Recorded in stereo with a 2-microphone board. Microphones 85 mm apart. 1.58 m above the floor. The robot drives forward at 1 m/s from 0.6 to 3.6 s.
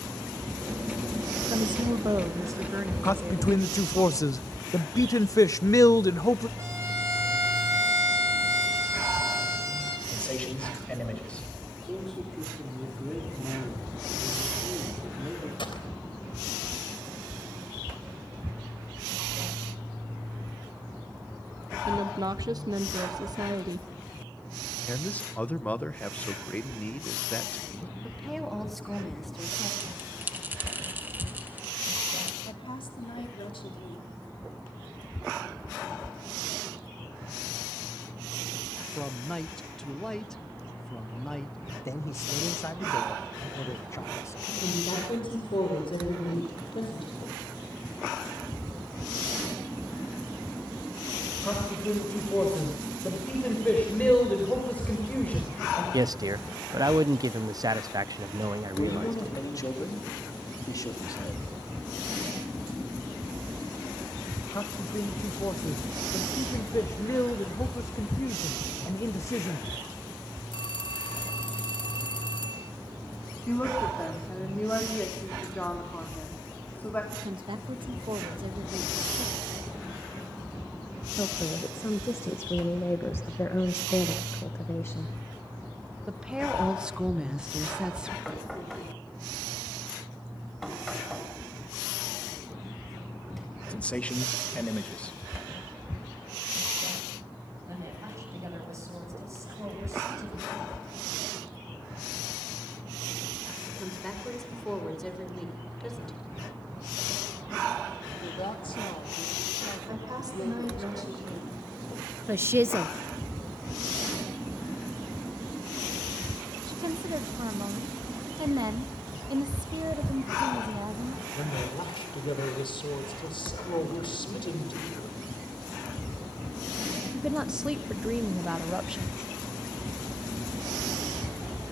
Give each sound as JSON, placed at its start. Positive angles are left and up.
{"t": 1.5, "sound": "a woman speaking", "side_deg": -65, "distance_m": 1.0}
{"t": 3.0, "sound": "a man speaking", "side_deg": 30, "distance_m": 0.7}
{"t": 6.6, "sound": "a violin", "side_deg": -35, "distance_m": 7.0}
{"t": 10.1, "sound": "a man speaking", "side_deg": 15, "distance_m": 6.5}
{"t": 11.8, "sound": "a man speaking", "side_deg": 0, "distance_m": 5.0}
{"t": 15.6, "sound": "a gunshot", "side_deg": 70, "distance_m": 3.5}
{"t": 21.9, "sound": "a woman speaking", "side_deg": -50, "distance_m": 1.0}
{"t": 24.9, "sound": "a man speaking", "side_deg": 15, "distance_m": 1.0}
{"t": 28.0, "sound": "a woman speaking", "side_deg": 0, "distance_m": 4.0}
{"t": 29.8, "sound": "a bell", "side_deg": -20, "distance_m": 2.5}
{"t": 32.5, "sound": "a woman speaking", "side_deg": 90, "distance_m": 4.0}
{"t": 39.0, "sound": "a man speaking", "side_deg": 5, "distance_m": 0.7}
{"t": 41.9, "sound": "a man speaking", "side_deg": 35, "distance_m": 1.4}
{"t": 44.5, "sound": "a woman speaking", "side_deg": 85, "distance_m": 7.5}
{"t": 51.4, "sound": "a man speaking", "side_deg": 15, "distance_m": 5.5}
{"t": 55.9, "sound": "a man speaking", "side_deg": -50, "distance_m": 0.5}
{"t": 58.7, "sound": "a man speaking", "side_deg": 45, "distance_m": 4.0}
{"t": 64.5, "sound": "a man speaking", "side_deg": 35, "distance_m": 1.3}
{"t": 70.5, "sound": "a phone ringing", "side_deg": 75, "distance_m": 2.0}
{"t": 73.5, "sound": "a woman speaking", "side_deg": 20, "distance_m": 3.5}
{"t": 77.1, "sound": "a woman speaking", "side_deg": -80, "distance_m": 2.0}
{"t": 81.2, "sound": "a woman speaking", "side_deg": 30, "distance_m": 1.4}
{"t": 86.1, "sound": "a woman speaking", "side_deg": -10, "distance_m": 1.2}
{"t": 88.2, "sound": "knocking", "side_deg": 0, "distance_m": 8.5}
{"t": 93.7, "sound": "a man speaking", "side_deg": 15, "distance_m": 1.6}
{"t": 97.7, "sound": "a man speaking", "side_deg": -35, "distance_m": 9.5}
{"t": 103.7, "sound": "a woman speaking", "side_deg": 5, "distance_m": 5.0}
{"t": 108.2, "sound": "a woman speaking", "side_deg": 85, "distance_m": 3.0}
{"t": 109.9, "sound": "a woman speaking", "side_deg": -50, "distance_m": 8.0}
{"t": 112.3, "sound": "a woman speaking", "side_deg": -30, "distance_m": 0.6}
{"t": 116.7, "sound": "a woman speaking", "side_deg": -55, "distance_m": 1.5}
{"t": 121.3, "sound": "a man speaking", "side_deg": 80, "distance_m": 5.0}
{"t": 127.1, "sound": "a woman speaking", "side_deg": -10, "distance_m": 1.0}